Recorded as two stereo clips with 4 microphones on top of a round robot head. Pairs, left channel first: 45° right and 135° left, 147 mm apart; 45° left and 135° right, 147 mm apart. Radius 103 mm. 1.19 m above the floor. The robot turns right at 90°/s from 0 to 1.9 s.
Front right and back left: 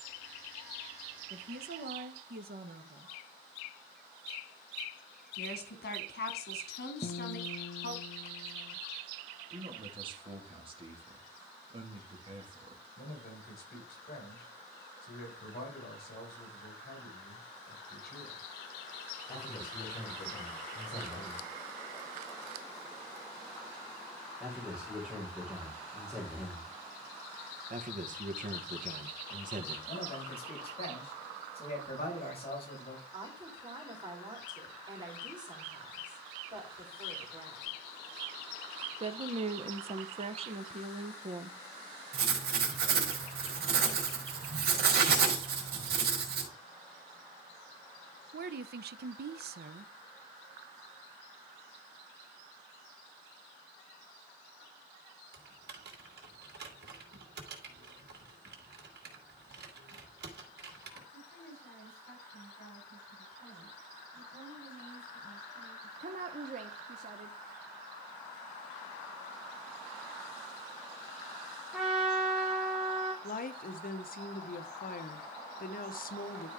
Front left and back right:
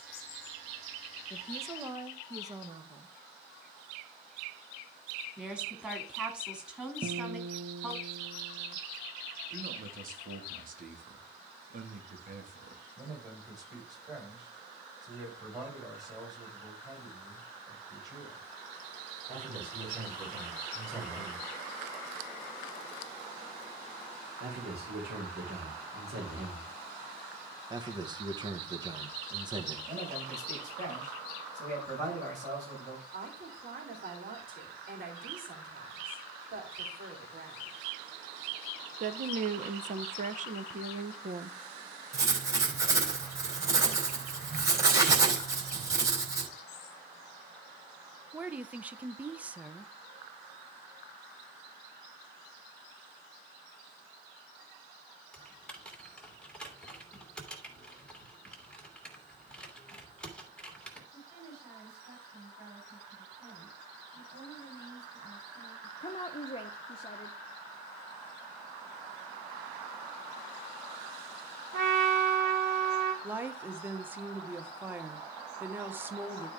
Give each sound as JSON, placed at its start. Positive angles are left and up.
{"t": 1.3, "sound": "a woman speaking", "azimuth_deg": 105, "distance_m": 1.1}
{"t": 5.4, "sound": "a woman speaking", "azimuth_deg": -50, "distance_m": 2.5}
{"t": 7.0, "sound": "a guitar", "azimuth_deg": -85, "distance_m": 0.6}
{"t": 9.5, "sound": "a man speaking", "azimuth_deg": -165, "distance_m": 2.0}
{"t": 13.0, "sound": "a man speaking", "azimuth_deg": -70, "distance_m": 5.5}
{"t": 19.3, "sound": "a man speaking", "azimuth_deg": -85, "distance_m": 6.5}
{"t": 24.4, "sound": "a man speaking", "azimuth_deg": -130, "distance_m": 3.0}
{"t": 27.7, "sound": "a man speaking", "azimuth_deg": 165, "distance_m": 1.6}
{"t": 29.9, "sound": "a man speaking", "azimuth_deg": -95, "distance_m": 5.5}
{"t": 33.1, "sound": "a woman speaking", "azimuth_deg": -165, "distance_m": 3.5}
{"t": 39.0, "sound": "a woman speaking", "azimuth_deg": -175, "distance_m": 0.9}
{"t": 42.1, "sound": "writing", "azimuth_deg": 155, "distance_m": 3.0}
{"t": 48.3, "sound": "a woman speaking", "azimuth_deg": 145, "distance_m": 0.5}
{"t": 55.3, "sound": "typing on a keyboard", "azimuth_deg": 130, "distance_m": 2.0}
{"t": 61.1, "sound": "a woman speaking", "azimuth_deg": -70, "distance_m": 6.5}
{"t": 66.0, "sound": "a woman speaking", "azimuth_deg": 100, "distance_m": 0.8}
{"t": 71.7, "sound": "a trumpet", "azimuth_deg": -135, "distance_m": 1.8}
{"t": 73.2, "sound": "a woman speaking", "azimuth_deg": -60, "distance_m": 1.0}